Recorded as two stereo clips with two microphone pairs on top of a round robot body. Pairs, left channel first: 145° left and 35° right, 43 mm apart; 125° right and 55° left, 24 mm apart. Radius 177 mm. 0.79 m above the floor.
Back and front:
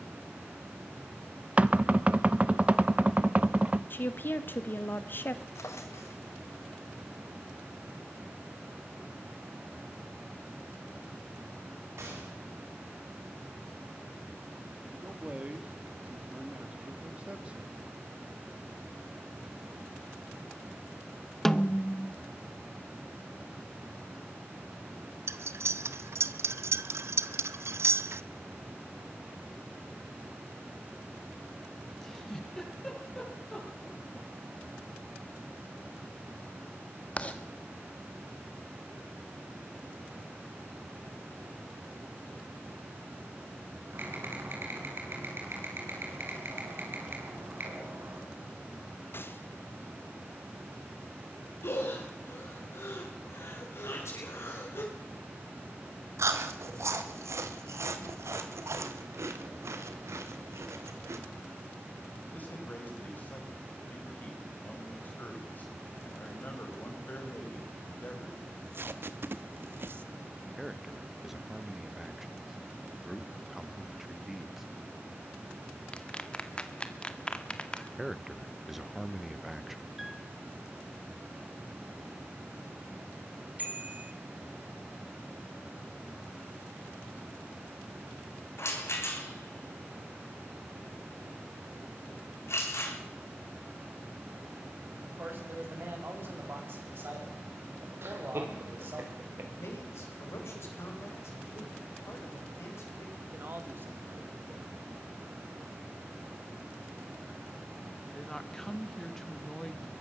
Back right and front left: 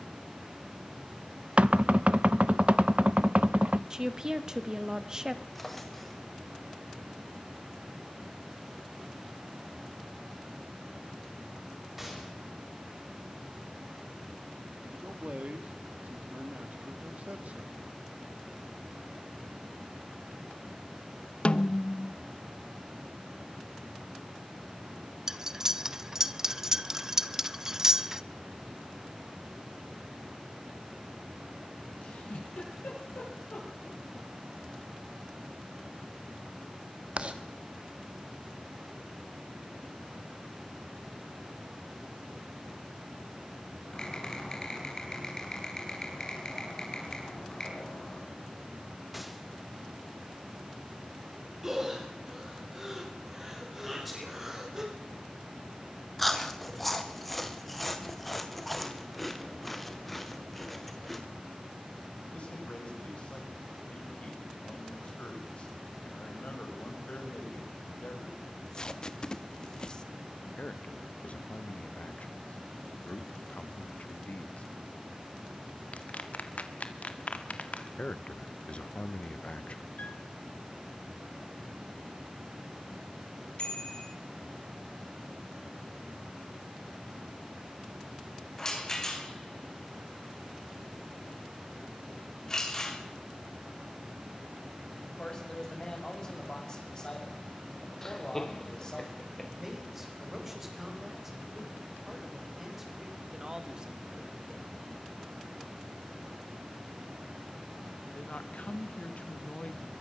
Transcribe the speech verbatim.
She appeared to be a large ship. Character is a harmony of action, group of complementary deeds. Character is a harmony of action. Of course, there was the man always in the box beside him. Before long, it was Sultan. Mates, ferocious comrades, it would be part of the plan's creed. We can all do something good if we can. I did not come here to annoy you.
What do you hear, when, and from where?
1.6 s knocking: 20° left, 0.8 m
3.9 s a woman speaking: 115° left, 1.8 m
5.5 s a drawer: 150° left, 2.5 m
12.0 s a gunshot: 30° right, 6 m
14.8 s a man speaking: 30° left, 2.0 m
21.4 s a snare drum: 135° right, 1.1 m
25.3 s cutlery clinking: 20° right, 0.7 m
32.0 s a giggle: 135° right, 8.5 m
37.2 s writing: 90° left, 1.9 m
43.9 s typing on a keyboard: 70° right, 6 m
49.1 s a gunshot: 140° left, 1.7 m
51.6 s breathing: 125° left, 5 m
53.8 s a man speaking: 140° left, 6.5 m
56.2 s chewing: 45° right, 1.7 m
62.3 s a man speaking: 165° right, 4.5 m
68.5 s tape being pulled: 70° right, 0.7 m
70.6 s a man speaking: 120° right, 1.6 m
75.9 s a clap: 150° right, 2 m
78.0 s a man speaking: 120° right, 1.0 m
80.0 s a piano: 120° right, 4 m
83.6 s a bicycle bell: 85° right, 3.5 m
88.6 s a rattle: 165° left, 4.5 m
95.0 s a man speaking: 70° right, 7 m
98.0 s laughter: 60° right, 4.5 m
99.6 s a man speaking: 130° left, 5 m
103.2 s a man speaking: 5° right, 2 m
108.1 s a woman speaking: 135° right, 1.9 m